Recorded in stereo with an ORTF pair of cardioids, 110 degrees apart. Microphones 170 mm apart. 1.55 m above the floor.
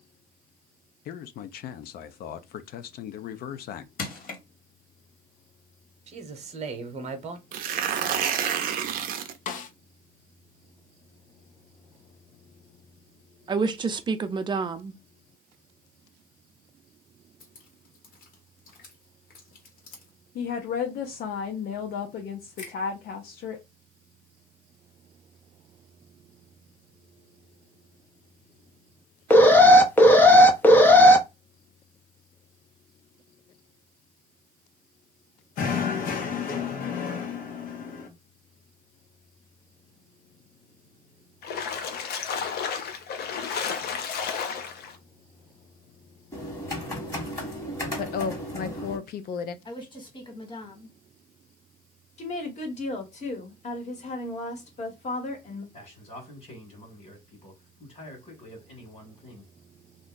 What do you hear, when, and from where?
1.1 s a man speaking: 65° left, 0.5 m
4.0 s crushing: 60° left, 1.5 m
6.1 s a man speaking: 40° right, 1.0 m
7.5 s tearing paper: 60° right, 0.5 m
9.5 s a snare drum: 55° left, 0.6 m
13.5 s a woman speaking: 25° right, 0.5 m
17.4 s dripping: 60° left, 1.4 m
20.4 s a woman speaking: 65° left, 0.7 m
22.6 s a finger snap: 45° left, 1.3 m
29.3 s an alarm: 10° left, 0.6 m
35.6 s knocking: 60° left, 0.9 m
41.4 s a splash: 65° left, 0.7 m
46.3 s typing on a keyboard: 20° left, 1.5 m
48.0 s a woman speaking: 60° left, 0.6 m
49.6 s a woman speaking: 30° left, 1.8 m
52.2 s a woman speaking: 40° left, 1.5 m
55.7 s a man speaking: 35° left, 1.7 m